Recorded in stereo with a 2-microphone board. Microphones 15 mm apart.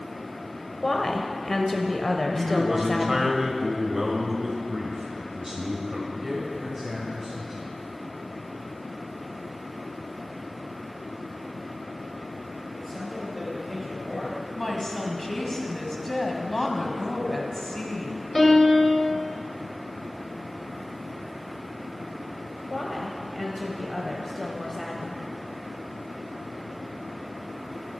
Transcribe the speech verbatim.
Why? Answered the other, still more sadly. He was entirely overwhelmed with grief at this new coming. Yeah, that's Anderson. Sounds like the vacation war. My son Jason is dead long ago at sea. Why? Answered the other, still more sadly.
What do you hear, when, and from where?
0.8 s a woman speaking: 15° left (ahead or behind), 0.9 m
2.3 s a man speaking: 30° right (ahead or behind), 1.6 m
6.1 s a man speaking: 10° right (ahead or behind), 2.5 m
12.8 s a man speaking: 10° left (ahead or behind), 4.5 m
14.6 s a woman speaking: 25° left (ahead or behind), 1.7 m
18.4 s a piano: 10° left (ahead or behind), 1.6 m
22.7 s a woman speaking: 20° left (ahead or behind), 1.1 m